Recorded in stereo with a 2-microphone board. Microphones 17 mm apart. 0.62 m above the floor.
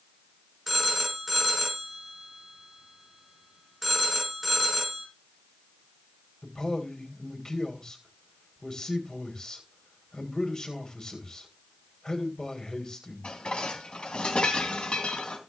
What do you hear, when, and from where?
0.7 s a phone ringing: centre (ahead or behind), 4 m
6.4 s a man speaking: 45° left (ahead or behind), 3 m
13.2 s dishes clattering: 85° left, 3.5 m